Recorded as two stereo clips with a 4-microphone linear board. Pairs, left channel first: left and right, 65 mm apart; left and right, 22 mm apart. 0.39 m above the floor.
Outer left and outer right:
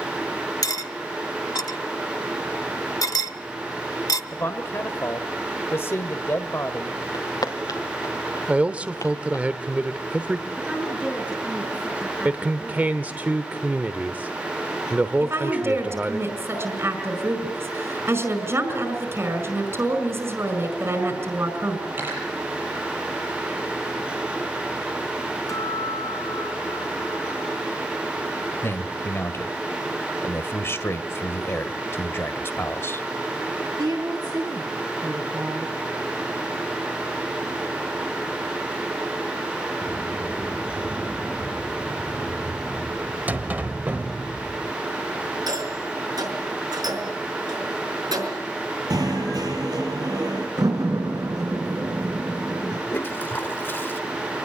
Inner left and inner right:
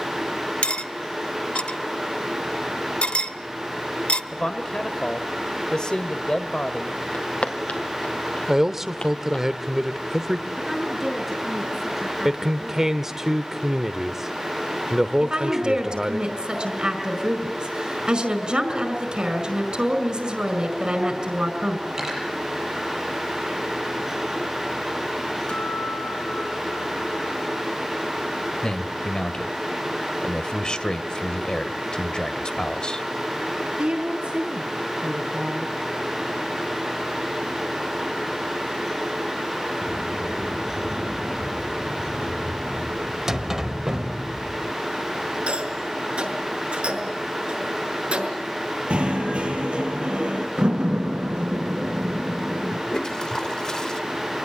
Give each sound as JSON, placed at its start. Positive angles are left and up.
{"t": 0.6, "sound": "cutlery clinking", "side_deg": 65, "distance_m": 0.8}
{"t": 4.3, "sound": "a man speaking", "side_deg": 40, "distance_m": 1.5}
{"t": 7.1, "sound": "footsteps", "side_deg": 80, "distance_m": 2.5}
{"t": 8.5, "sound": "a man speaking", "side_deg": -20, "distance_m": 0.9}
{"t": 10.6, "sound": "a woman speaking", "side_deg": -15, "distance_m": 4.5}
{"t": 12.2, "sound": "a man speaking", "side_deg": -25, "distance_m": 0.9}
{"t": 15.2, "sound": "a woman speaking", "side_deg": -40, "distance_m": 5.0}
{"t": 21.9, "sound": "cutlery clinking", "side_deg": -30, "distance_m": 8.0}
{"t": 25.5, "sound": "a guitar", "side_deg": 60, "distance_m": 4.0}
{"t": 28.6, "sound": "a man speaking", "side_deg": 40, "distance_m": 1.7}
{"t": 33.8, "sound": "a woman speaking", "side_deg": -75, "distance_m": 9.0}
{"t": 39.8, "sound": "a sliding door", "side_deg": -25, "distance_m": 1.1}
{"t": 45.5, "sound": "a rattle", "side_deg": -80, "distance_m": 6.0}
{"t": 48.9, "sound": "knocking", "side_deg": -70, "distance_m": 7.5}
{"t": 50.6, "sound": "a door slam", "side_deg": -75, "distance_m": 4.0}
{"t": 52.9, "sound": "a toilet flushing", "side_deg": 35, "distance_m": 1.3}